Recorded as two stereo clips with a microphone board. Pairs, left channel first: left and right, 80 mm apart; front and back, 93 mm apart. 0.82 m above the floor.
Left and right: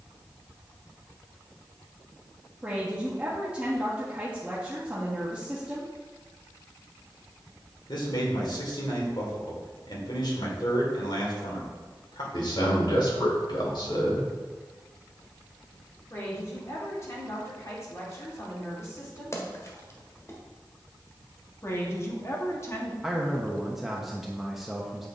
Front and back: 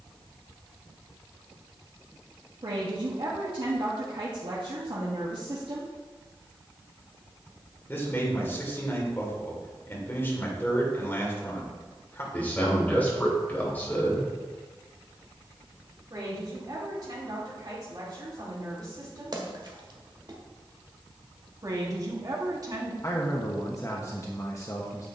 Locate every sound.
2.6 s a woman speaking: 165° right, 1.3 m
7.9 s a man speaking: 65° left, 2.5 m
12.3 s a man speaking: 70° left, 3 m
16.1 s a woman speaking: 140° left, 2 m
19.3 s a splash: 140° left, 1.5 m
21.6 s a woman speaking: 140° left, 1.7 m
23.0 s a man speaking: 5° right, 0.9 m